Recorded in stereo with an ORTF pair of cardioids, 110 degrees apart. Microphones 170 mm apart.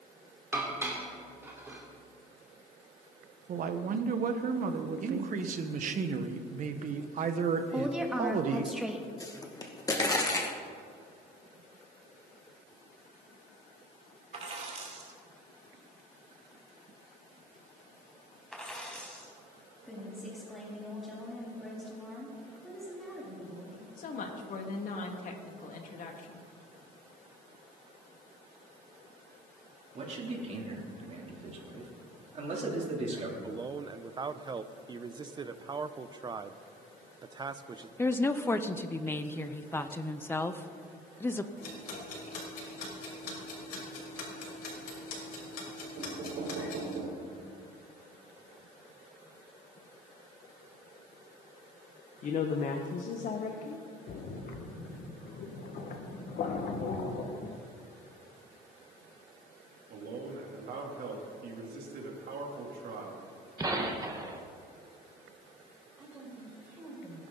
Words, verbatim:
Well, I wonder what her mother would think. Increase in machinery may be either Hold in your quality... Arm straight. Couldn't explain the old gentleman who brings tomorrow? What is the matter with the boy? So much for the non-technical introduction. What should be pain her? demanded Elizabeth. Unless it is the discovery. Alone and without help, he resisted a powerful tribe, a task which... There is no fortune to be made here, he thought to himself. It is a... You know the Matthewses, I reckon? Alone and without help, he resisted a powerful tribe.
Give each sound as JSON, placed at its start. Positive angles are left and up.
{"t": 0.5, "sound": "dishes clattering", "azimuth_deg": -15, "distance_m": 3.0}
{"t": 3.5, "sound": "a woman speaking", "azimuth_deg": -55, "distance_m": 1.3}
{"t": 5.0, "sound": "a man speaking", "azimuth_deg": -50, "distance_m": 1.4}
{"t": 7.7, "sound": "a woman speaking", "azimuth_deg": -5, "distance_m": 2.0}
{"t": 9.2, "sound": "a pop", "azimuth_deg": 20, "distance_m": 2.0}
{"t": 14.3, "sound": "a dropped coin", "azimuth_deg": -40, "distance_m": 2.5}
{"t": 18.5, "sound": "a dropped coin", "azimuth_deg": 5, "distance_m": 4.0}
{"t": 19.9, "sound": "a woman speaking", "azimuth_deg": 0, "distance_m": 4.0}
{"t": 24.0, "sound": "a woman speaking", "azimuth_deg": 50, "distance_m": 2.0}
{"t": 29.9, "sound": "a man speaking", "azimuth_deg": -40, "distance_m": 3.0}
{"t": 33.4, "sound": "a man speaking", "azimuth_deg": -25, "distance_m": 0.8}
{"t": 38.0, "sound": "a woman speaking", "azimuth_deg": 15, "distance_m": 0.7}
{"t": 41.6, "sound": "ticking", "azimuth_deg": 60, "distance_m": 6.0}
{"t": 46.0, "sound": "knocking", "azimuth_deg": -65, "distance_m": 5.0}
{"t": 52.2, "sound": "a woman speaking", "azimuth_deg": 50, "distance_m": 1.3}
{"t": 54.1, "sound": "a splash", "azimuth_deg": 60, "distance_m": 1.8}
{"t": 59.9, "sound": "a man speaking", "azimuth_deg": -65, "distance_m": 3.0}
{"t": 63.6, "sound": "a gunshot", "azimuth_deg": -20, "distance_m": 1.6}
{"t": 66.0, "sound": "a woman speaking", "azimuth_deg": -10, "distance_m": 6.5}